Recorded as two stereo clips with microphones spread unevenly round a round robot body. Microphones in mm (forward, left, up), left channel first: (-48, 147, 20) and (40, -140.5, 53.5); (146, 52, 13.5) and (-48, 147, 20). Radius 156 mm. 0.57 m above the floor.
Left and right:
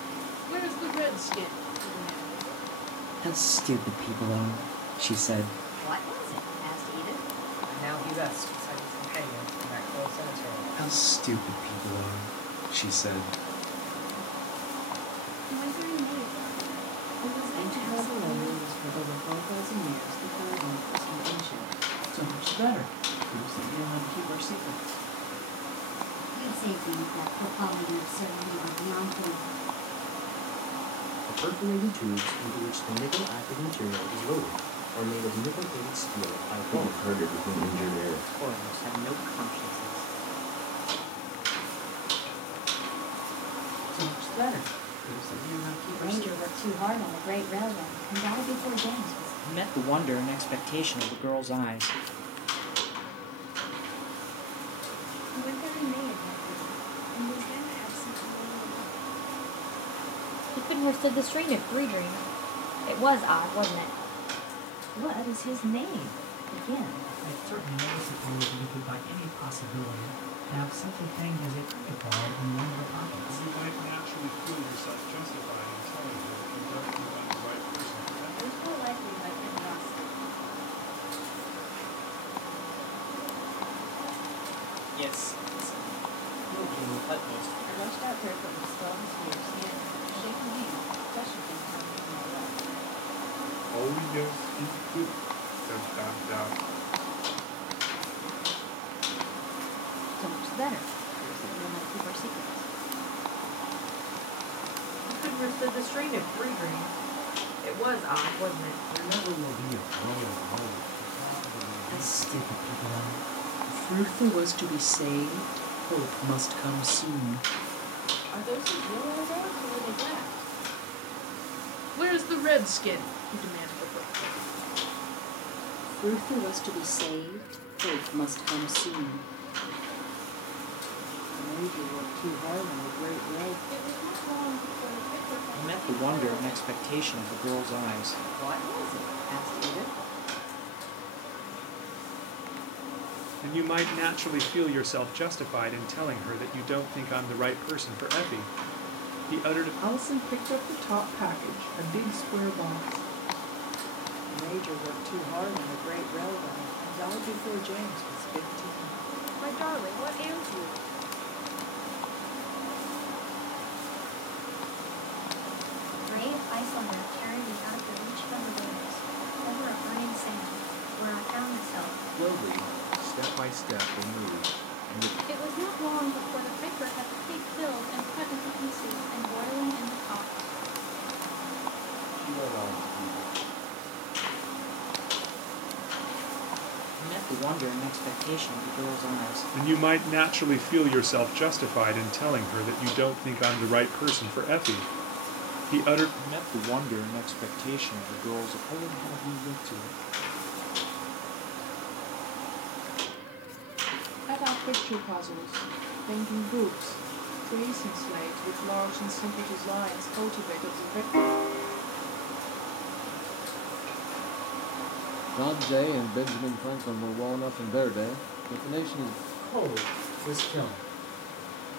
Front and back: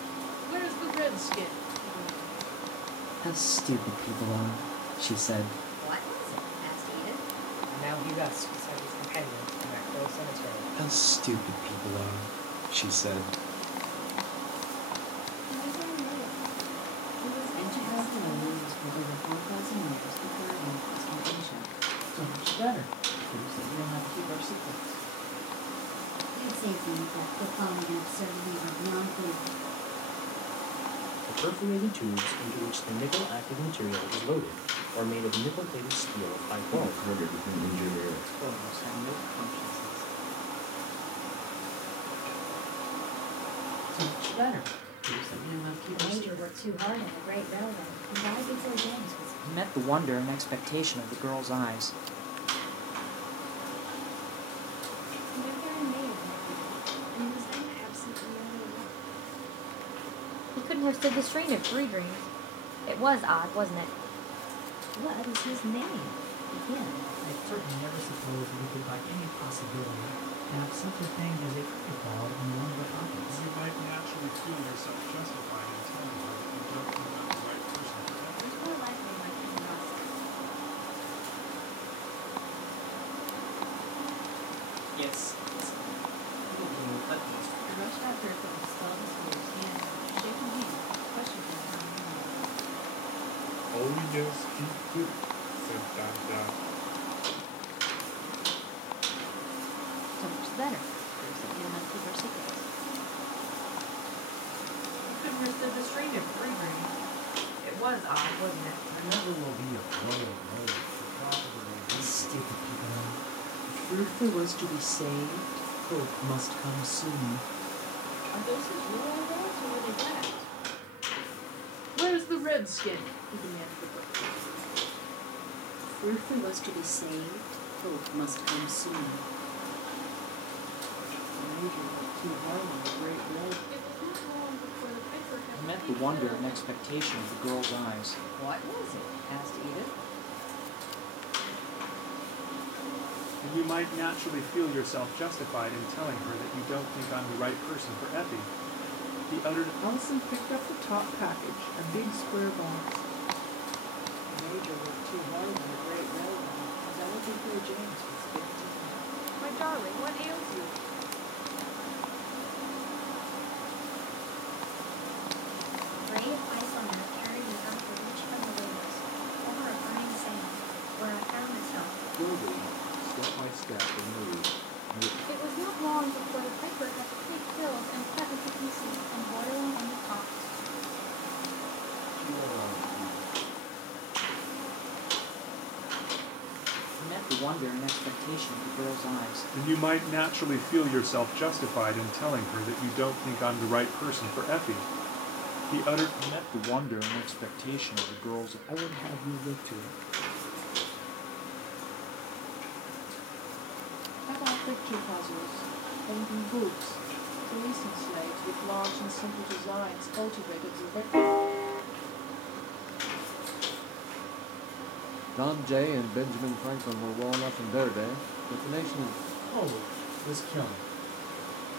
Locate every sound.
0.5 s a woman speaking: 145° left, 1.9 m; by 2.8 s 100° right, 1.3 m
3.2 s a man speaking: 15° right, 0.6 m
5.8 s a woman speaking: 145° left, 2.5 m
7.7 s a man speaking: 25° left, 1.8 m
10.8 s a man speaking: 105° left, 0.9 m
15.5 s a woman speaking: 70° right, 1.1 m
17.6 s a woman speaking: 5° right, 1.1 m
22.1 s a woman speaking: 125° right, 0.9 m
26.4 s a woman speaking: 140° left, 1.2 m
31.3 s a man speaking: 30° left, 1.5 m
36.7 s a man speaking: 175° right, 2.5 m
38.4 s a woman speaking: 160° right, 1.0 m
43.9 s a woman speaking: 160° left, 3 m
45.9 s a woman speaking: 170° right, 1.9 m
49.4 s a man speaking: 95° left, 0.7 m
55.3 s a woman speaking: 125° left, 1.3 m
60.6 s a woman speaking: 110° left, 0.7 m
65.0 s a woman speaking: 170° right, 2 m
67.2 s a man speaking: 150° left, 3.5 m
73.3 s a man speaking: 165° left, 3 m
78.4 s a woman speaking: 165° left, 3 m
85.0 s a man speaking: 175° left, 3 m
87.7 s a woman speaking: 175° left, 2 m
93.7 s a man speaking: 25° left, 1.3 m
100.2 s a woman speaking: 45° left, 0.6 m
105.1 s a woman speaking: 170° right, 2.5 m
108.9 s a man speaking: 160° left, 3.5 m
111.9 s a man speaking: 175° right, 1.8 m
113.7 s a woman speaking: 115° right, 0.8 m
118.3 s a woman speaking: 30° left, 1.9 m
122.0 s a woman speaking: 95° right, 0.8 m
125.8 s a woman speaking: 175° left, 1.0 m
131.4 s a woman speaking: 170° left, 0.8 m
133.7 s a woman speaking: straight behind, 2 m
135.6 s a man speaking: 30° right, 0.9 m
138.4 s a woman speaking: 10° left, 0.8 m
143.4 s a man speaking: 85° right, 0.6 m
149.8 s a woman speaking: 25° right, 0.9 m
154.3 s a woman speaking: 170° right, 1.1 m
159.4 s a woman speaking: 45° left, 0.6 m
165.9 s a woman speaking: 165° left, 3 m
172.2 s a man speaking: 70° right, 0.7 m
175.3 s a woman speaking: 30° left, 1.3 m
182.2 s a man speaking: 170° left, 3 m
187.0 s a man speaking: 30° right, 1.0 m
189.5 s a man speaking: 85° right, 0.6 m
196.2 s a man speaking: 10° right, 0.7 m
198.7 s a man speaking: 50° left, 0.8 m
204.3 s a woman speaking: 45° right, 0.8 m
211.1 s a piano: 70° left, 1.6 m
215.4 s a man speaking: 100° left, 0.6 m
219.3 s a woman speaking: 160° left, 2.5 m